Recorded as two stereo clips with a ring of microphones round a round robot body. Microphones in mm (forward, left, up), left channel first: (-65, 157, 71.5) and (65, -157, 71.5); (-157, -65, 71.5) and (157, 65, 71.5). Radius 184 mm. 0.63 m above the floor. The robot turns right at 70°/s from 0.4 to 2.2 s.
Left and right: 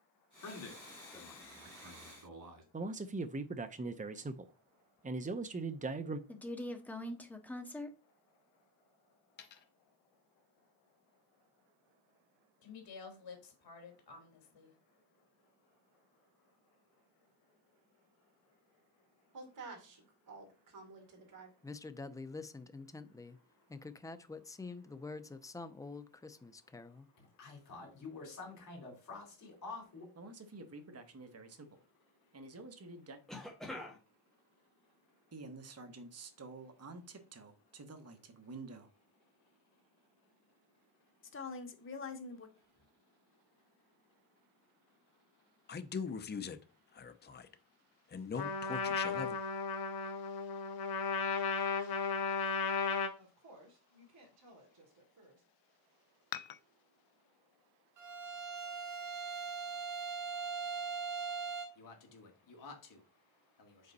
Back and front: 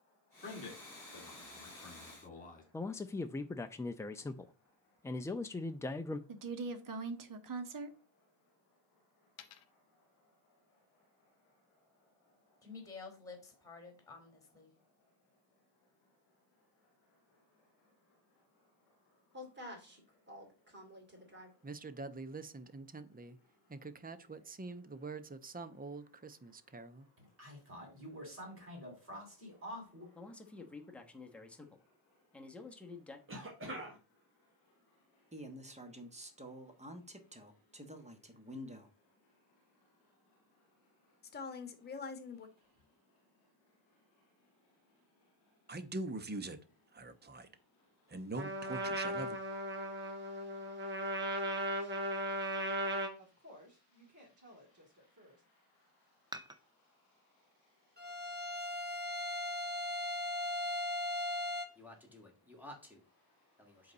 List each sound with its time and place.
0.4 s a man speaking: 145° left, 2 m; by 2.6 s 90° right, 2 m
2.7 s a man speaking: 90° right, 0.5 m
6.3 s a woman speaking: 30° left, 1.1 m
9.4 s a dropped coin: 170° left, 0.6 m
12.6 s a woman speaking: 125° left, 3 m
19.3 s a woman speaking: 35° right, 2.5 m
21.6 s a man speaking: 45° left, 0.6 m
27.2 s a man speaking: 75° left, 3.5 m
30.1 s a man speaking: 70° right, 1.1 m
33.3 s a cough: 25° left, 1.4 m
35.3 s a man speaking: 40° right, 1.2 m
41.2 s a woman speaking: 150° left, 1.3 m
42.6 s whispering: 5° right, 3 m
45.7 s a man speaking: 70° left, 0.7 m
48.4 s a trumpet: 85° left, 1.3 m
53.2 s a woman speaking: 25° right, 2 m
56.3 s dishes clattering: 100° left, 0.6 m
58.0 s a violin: 40° right, 2.0 m
61.8 s a man speaking: 105° left, 1.9 m